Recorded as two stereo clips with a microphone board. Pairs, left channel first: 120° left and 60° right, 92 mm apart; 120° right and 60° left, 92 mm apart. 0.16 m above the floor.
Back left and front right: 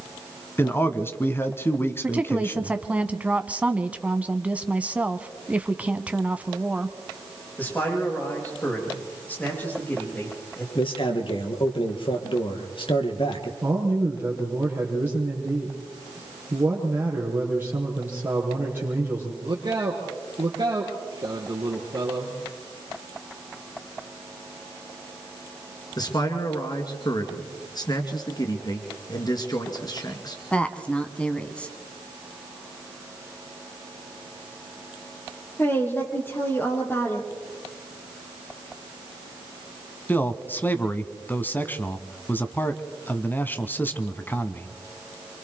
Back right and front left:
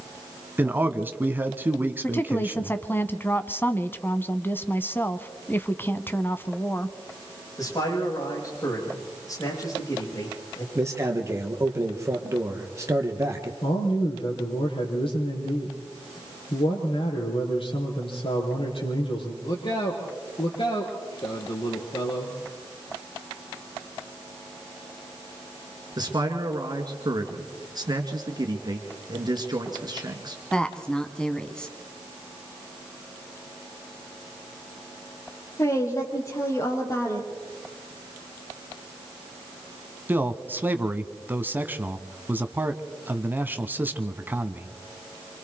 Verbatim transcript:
In August, we had two weeks Particularly vacation. since I plan to drop some H-bombs on Dis myself, if we can't turn off the war. The spider arrives hurriedly, snatches the guinea pig. Miss Abigail, opening front door, started back. All knew that the Lord had risen indeed. What matter whether some of them saw one or two angels? Look out! Look out! shouted the little fellow. The spider arrives hurriedly, snatches the guinea pig, and disjoints his shanks. Facts, not theories. Pray, let me tell you all about it. Still, slavery, though sectional, was a part of the national system of economy.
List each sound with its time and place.
0.6 s a man speaking: 100° left, 1.2 m
2.0 s a woman speaking: 110° right, 1.0 m
7.6 s a man speaking: 170° right, 9 m
10.8 s a man speaking: 120° left, 3 m
13.6 s a man speaking: 125° right, 6 m
19.4 s a man speaking: 100° right, 3.5 m
26.0 s a man speaking: 90° left, 2.5 m
30.5 s a woman speaking: 175° left, 1.3 m
35.6 s a woman speaking: 175° right, 5.5 m
40.1 s a man speaking: 95° left, 1.1 m